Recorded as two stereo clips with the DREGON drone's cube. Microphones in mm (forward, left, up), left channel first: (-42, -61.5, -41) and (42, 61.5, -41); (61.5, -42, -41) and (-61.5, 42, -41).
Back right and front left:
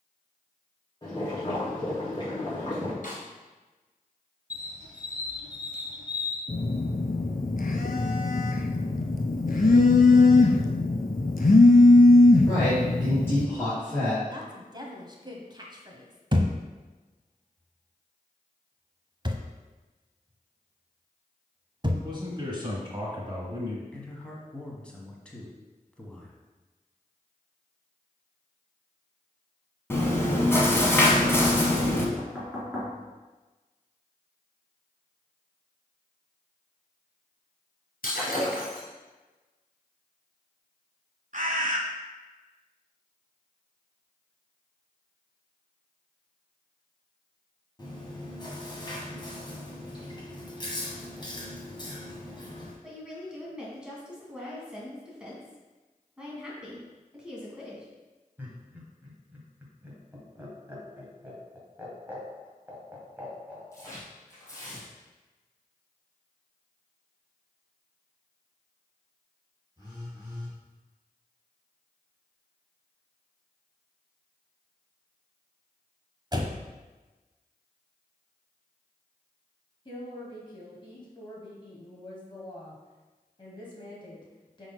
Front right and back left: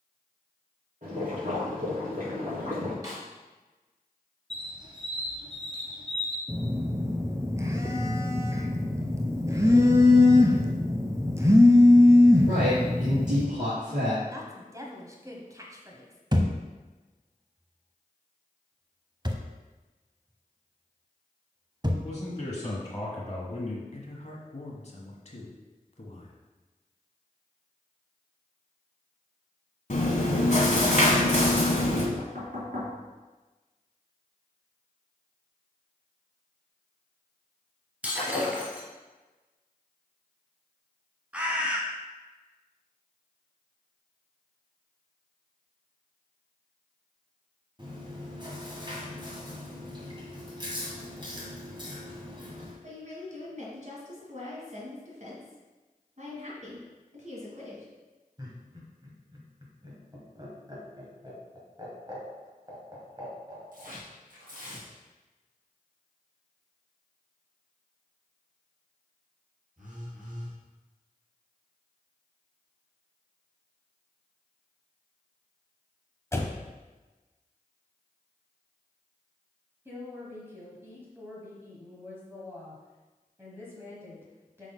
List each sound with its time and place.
1.0 s boiling: straight behind, 3.5 m
3.0 s a snare drum: 150° right, 2.0 m
4.5 s a squeak: 90° left, 1.5 m
6.5 s a phone buzzing: 145° right, 0.8 m
12.5 s a man speaking: 160° left, 3.5 m
14.3 s a woman speaking: 95° left, 1.1 m
16.3 s a thud: 100° left, 0.6 m
22.0 s a man speaking: 10° left, 1.4 m
23.9 s a man speaking: 45° right, 1.4 m
29.9 s chewing: 55° right, 1.2 m
32.2 s knocking: 145° left, 3 m
38.0 s breaking glass: 135° right, 2.5 m
41.3 s a bird: 65° left, 1.0 m
47.8 s chewing: 170° right, 1.6 m
52.8 s a woman speaking: 140° left, 2.5 m
58.4 s laughter: 120° left, 1.7 m
63.7 s tearing paper: 165° left, 3 m
69.8 s a phone buzzing: 170° left, 2.5 m
76.3 s a door slam: 20° left, 0.7 m
79.8 s a woman speaking: 150° right, 1.3 m